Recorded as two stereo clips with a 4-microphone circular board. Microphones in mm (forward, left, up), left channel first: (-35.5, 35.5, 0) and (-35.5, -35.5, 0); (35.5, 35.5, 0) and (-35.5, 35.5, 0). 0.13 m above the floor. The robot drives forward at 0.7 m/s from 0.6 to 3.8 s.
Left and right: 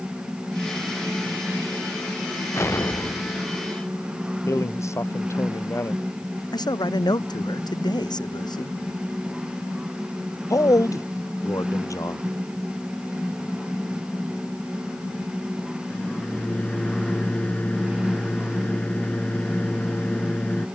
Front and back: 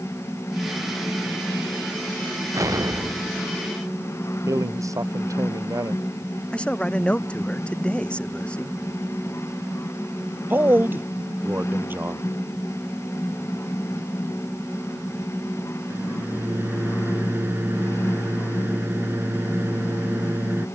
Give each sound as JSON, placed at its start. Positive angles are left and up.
{"t": 2.5, "sound": "an explosion", "azimuth_deg": 140}
{"t": 4.5, "sound": "a man speaking", "azimuth_deg": 140}
{"t": 6.5, "sound": "a man speaking", "azimuth_deg": 75}
{"t": 10.5, "sound": "a man speaking", "azimuth_deg": 120}
{"t": 15.9, "sound": "a microwave", "azimuth_deg": 145}